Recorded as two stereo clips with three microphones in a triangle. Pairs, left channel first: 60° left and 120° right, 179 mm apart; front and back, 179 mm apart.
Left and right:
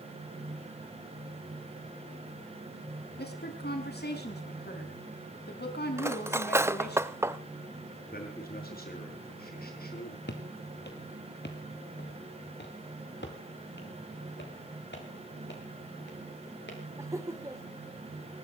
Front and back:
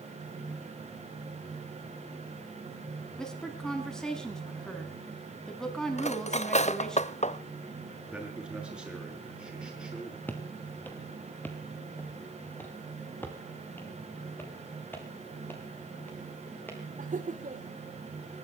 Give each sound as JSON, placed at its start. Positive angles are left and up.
{"t": 3.2, "sound": "a woman speaking", "azimuth_deg": 85, "distance_m": 4.5}
{"t": 6.0, "sound": "cutlery clinking", "azimuth_deg": -45, "distance_m": 0.8}
{"t": 8.1, "sound": "a man speaking", "azimuth_deg": 95, "distance_m": 6.0}
{"t": 10.3, "sound": "footsteps", "azimuth_deg": 80, "distance_m": 1.9}
{"t": 17.0, "sound": "laughter", "azimuth_deg": 175, "distance_m": 1.0}